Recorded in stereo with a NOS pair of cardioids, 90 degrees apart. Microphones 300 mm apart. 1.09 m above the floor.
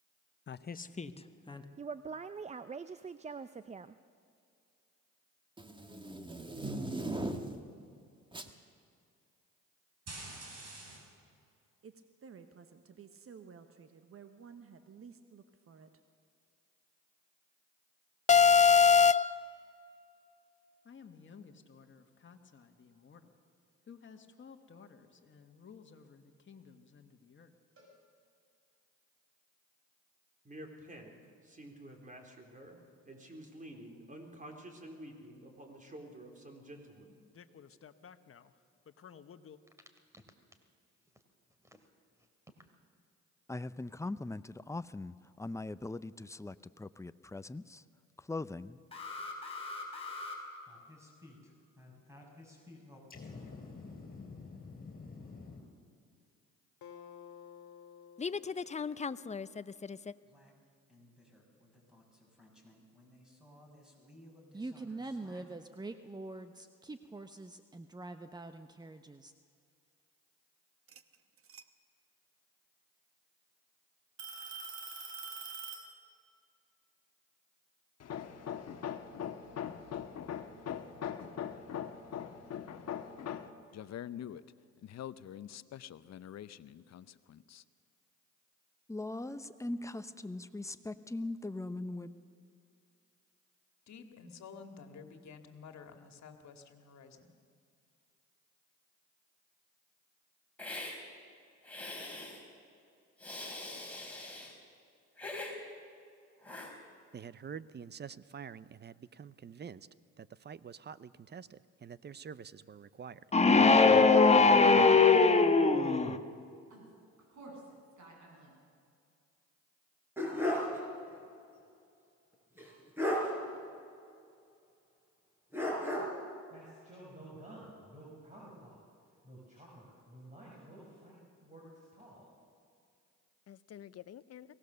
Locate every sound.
0.5 s a man speaking: 40° left, 0.7 m; by 1.7 s 15° left, 1.7 m
1.8 s a woman speaking: 25° right, 0.6 m
5.6 s tape being pulled: 15° right, 1.6 m
10.1 s frying: 55° right, 7.5 m
11.8 s a woman speaking: 50° right, 1.2 m
18.3 s an alarm: 25° left, 0.6 m
20.9 s a woman speaking: 40° left, 2 m
27.8 s a cowbell: 50° right, 7 m
30.4 s a man speaking: 25° right, 4 m
37.3 s a man speaking: 45° left, 1.2 m
39.7 s a crack: 10° right, 2.0 m
43.5 s a man speaking: 10° left, 0.6 m
48.9 s an alarm: 20° left, 5.5 m
50.7 s a man speaking: 10° right, 6.5 m
53.1 s an explosion: 30° left, 4.5 m
56.8 s a guitar: 65° left, 2 m
58.2 s a woman speaking: 25° left, 0.6 m
60.2 s a man speaking: 5° right, 7 m
64.5 s a woman speaking: 15° right, 0.8 m
70.9 s cutlery clinking: 45° right, 1.1 m
74.2 s a phone ringing: 65° right, 3.5 m
78.0 s hammering: 55° left, 1.3 m
83.7 s a man speaking: 60° left, 0.8 m
88.9 s a woman speaking: 10° left, 1.0 m
93.9 s a woman speaking: 65° left, 2 m
100.6 s a hiss: 5° left, 5 m
107.1 s a man speaking: 35° right, 0.7 m
113.3 s a scream: 20° left, 1.4 m
116.7 s a woman speaking: 65° right, 9 m
120.2 s a dog barking: 5° right, 6 m
126.5 s a man speaking: 25° right, 6.5 m
133.5 s a woman speaking: 55° left, 0.7 m